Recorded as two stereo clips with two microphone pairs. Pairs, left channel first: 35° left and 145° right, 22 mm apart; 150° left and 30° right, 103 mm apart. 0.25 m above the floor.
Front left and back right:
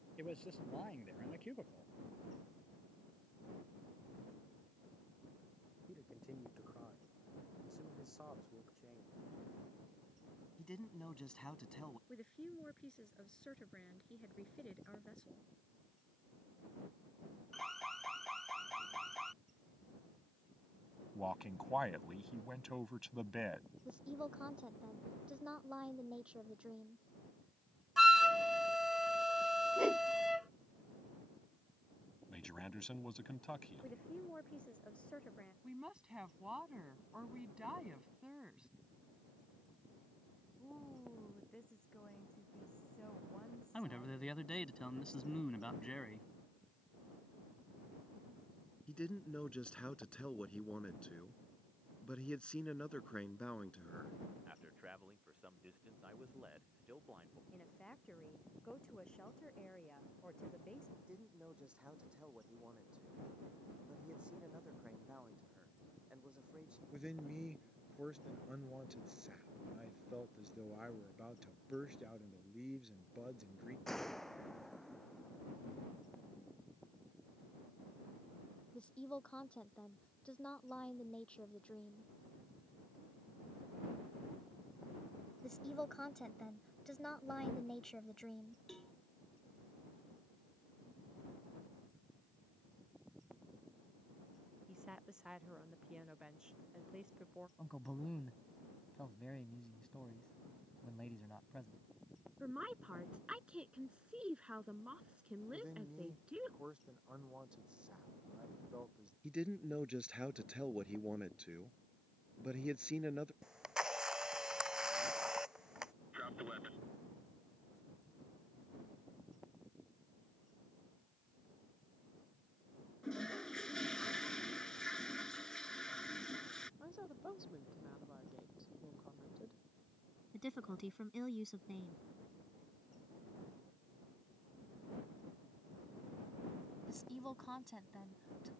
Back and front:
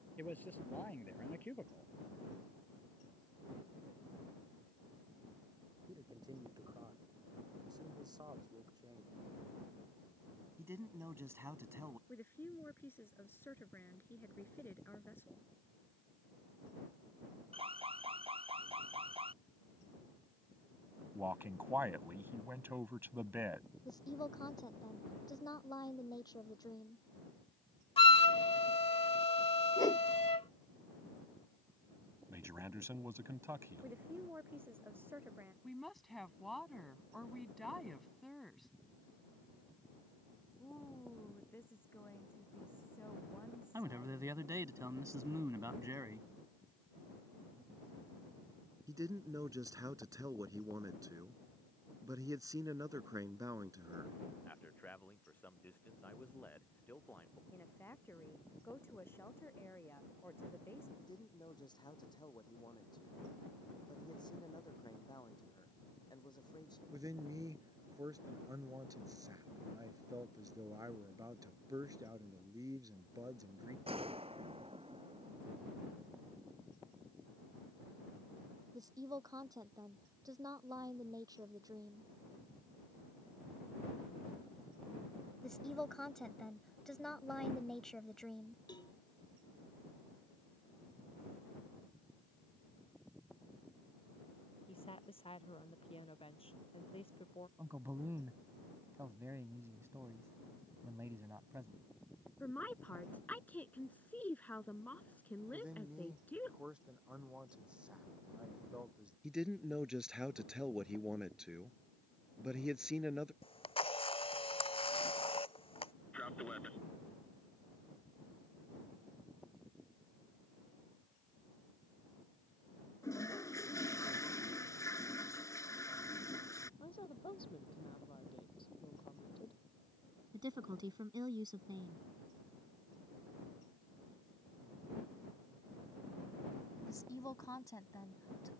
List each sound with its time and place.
0.2 s a man speaking: 75° left
5.9 s a man speaking: 75° right
10.6 s a man speaking: 25° left
12.1 s a woman speaking: 80° left
17.5 s an alarm: 45° right
21.1 s a man speaking: 85° right
23.9 s a woman speaking: 165° right
28.0 s a flute: 145° left
29.8 s a whoosh: 165° right
32.3 s a man speaking: 15° left
33.8 s a woman speaking: 35° left
35.6 s a woman speaking: 125° right
40.6 s a woman speaking: 80° left
43.7 s a man speaking: 15° left
48.9 s a man speaking: 20° left
54.5 s a man speaking: 140° right
57.5 s a woman speaking: 80° left
61.0 s a man speaking: 170° right
66.9 s a man speaking: 80° right
73.9 s a gunshot: 40° right
78.7 s a woman speaking: 20° left
85.4 s a woman speaking: 70° left
88.7 s a cowbell: 105° left
94.7 s a woman speaking: 165° left
97.6 s a man speaking: 15° left
102.4 s a woman speaking: 140° right
105.5 s a man speaking: 110° right
109.2 s a man speaking: 115° right
113.4 s a camera shutter: 165° left
116.1 s a man speaking: 135° right
123.0 s a toilet flushing: 90° left
126.8 s a woman speaking: 170° left
130.3 s a woman speaking: 65° right
136.9 s a woman speaking: 110° left